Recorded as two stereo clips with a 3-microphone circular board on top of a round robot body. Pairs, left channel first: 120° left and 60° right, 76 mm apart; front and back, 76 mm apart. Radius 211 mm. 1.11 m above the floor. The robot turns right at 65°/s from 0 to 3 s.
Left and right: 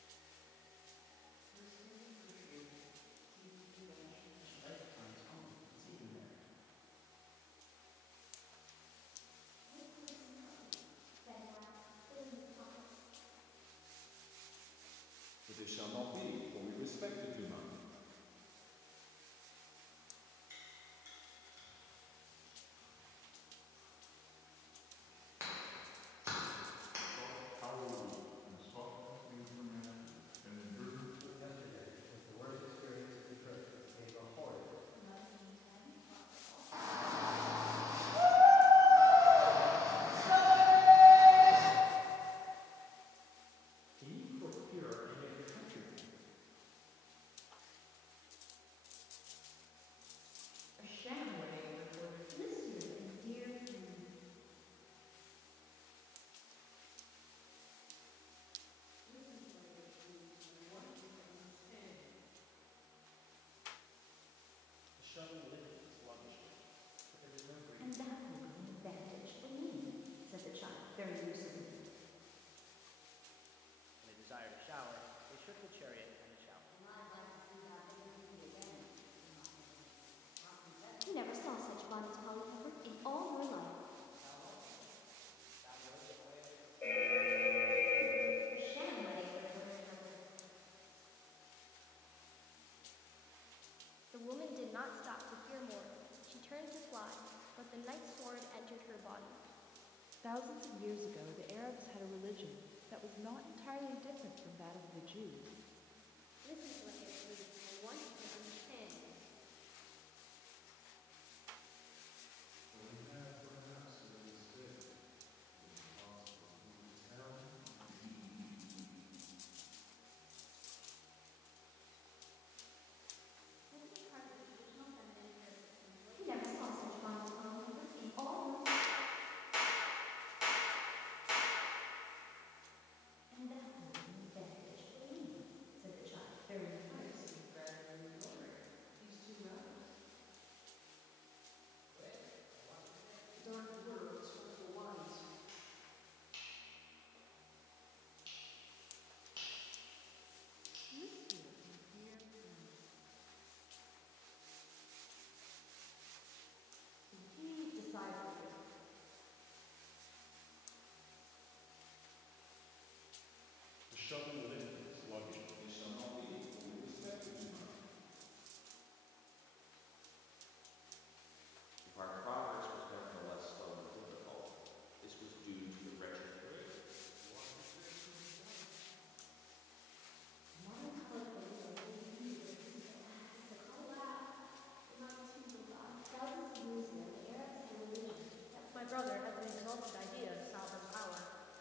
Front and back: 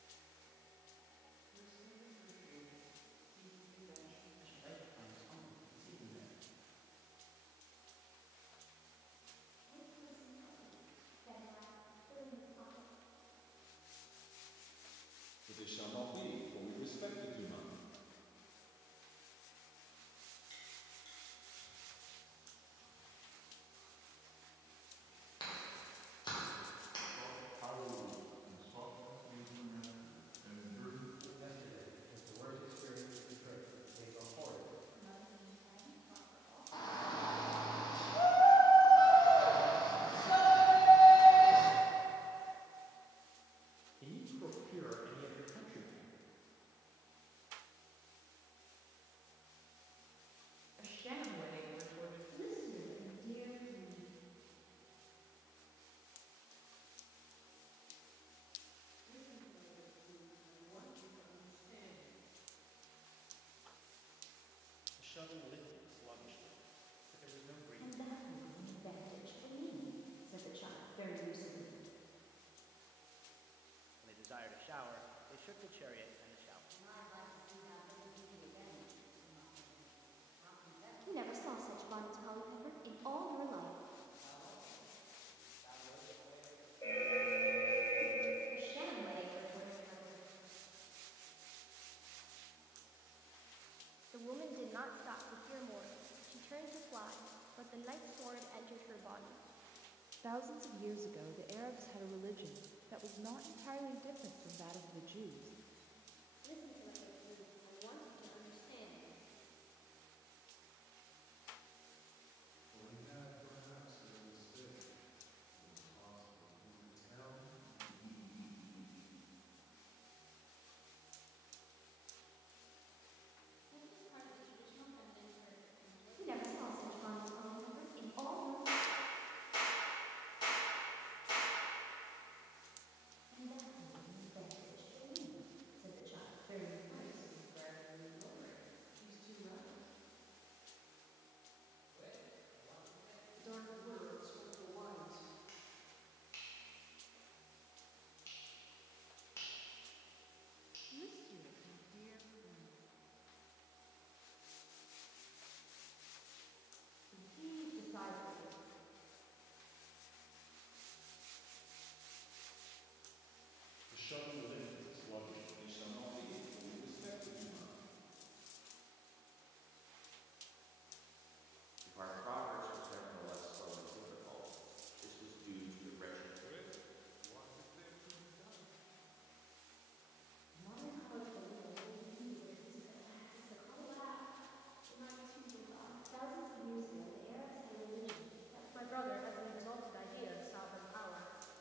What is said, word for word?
Listening for truth, keeping direction as life comes on. See you there. With listening copies, Bedlabs, filling the pockets. But this shall not be, for we respect it too much. Shuttle lifted sluggishly, but there was no breathing. And that will be an advantage for me, said the child very lucidly. When they desired a shower, they shook the chariot and the shower. And I'd like to see that little beauty again, remarked Edward. Not content. You never saw such bonnets, Polly Pepper, in all your life. Thou what, Polly? Thou rode my way over. A sham wedding, retorted her mother. The woman did not stop to hear more. She turned to fly, but the knight's sword entered her body. Thousands of years ago, the Arabs had a religion that was not entirely different from that of the Jews. Listen to it, please. I want you to understand. For we have perhaps been mistaken. It is possible we could tell. This was part of the traditional feminine service enjoyed. You never saw such bonnets, Polly Pepper, in all your life. And that will be an advantage for me, said the child, very nice. Very reassuring. He's too right. Well, what do you think? Dark words for the wise. Monsieur, my dear friend. He decidedly. The shuttle lifted sluggishly. It shall not be, for we respect it too much. If our progress was nevertheless slow and difficult, this was due to the wretched grid. What is there to be done? Modern college boys are always easy to receive access to college lab. My too will die. Thousands of years ago, the Arabs had a religion. That's my brother, Edwin Exalted Idea of sovereign power.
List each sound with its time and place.
1.5 s a woman speaking: 165° left, 1.7 m; by 4.3 s 95° right, 1.7 m
4.4 s a man speaking: 100° left, 1.7 m
9.6 s a woman speaking: 65° right, 1.4 m
15.5 s a man speaking: 5° right, 0.8 m
20.5 s chewing: 5° right, 1.8 m
27.1 s a man speaking: 145° right, 1.6 m
31.4 s a man speaking: 160° left, 0.9 m
34.9 s a woman speaking: 115° left, 1.4 m
36.7 s a shout: 20° right, 1.1 m
44.0 s a man speaking: 90° right, 0.7 m
50.8 s a woman speaking: 115° right, 1.3 m
52.3 s a woman speaking: 30° left, 1.9 m
59.1 s a woman speaking: 55° left, 1.7 m
65.0 s a man speaking: 90° right, 0.8 m
67.8 s a woman speaking: 10° left, 0.9 m
74.0 s a man speaking: 120° right, 0.5 m
76.7 s a woman speaking: 120° left, 1.2 m
81.1 s a woman speaking: 145° left, 0.6 m
84.2 s a man speaking: 10° right, 1.3 m
86.8 s an alarm: 50° left, 0.6 m
88.5 s a woman speaking: 120° right, 0.9 m
94.1 s a woman speaking: 130° right, 0.7 m
100.2 s a woman speaking: 125° right, 0.5 m
106.4 s a woman speaking: 10° left, 0.8 m
112.7 s a man speaking: 40° right, 1.8 m
117.9 s laughter: 20° right, 1.4 m
123.6 s a woman speaking: straight ahead, 1.1 m
126.2 s a woman speaking: 115° right, 1.0 m
128.7 s a clap: 20° left, 1.4 m
133.3 s a woman speaking: 145° right, 1.4 m
136.9 s a woman speaking: 15° left, 2 m
141.9 s a man speaking: 40° right, 2 m
143.4 s a woman speaking: 90° left, 1.5 m
145.5 s a finger snap: 55° right, 1.0 m
150.9 s a woman speaking: 90° right, 0.7 m
157.1 s a woman speaking: 70° left, 1.0 m
163.9 s a man speaking: 10° left, 0.9 m
165.5 s a man speaking: 100° right, 2 m
171.9 s a man speaking: 130° left, 0.7 m
176.4 s a man speaking: 80° right, 0.9 m
180.5 s a woman speaking: 50° right, 1.2 m
182.9 s a woman speaking: 25° right, 1.2 m
186.1 s a woman speaking: 80° right, 1.8 m
188.7 s a woman speaking: 55° left, 0.8 m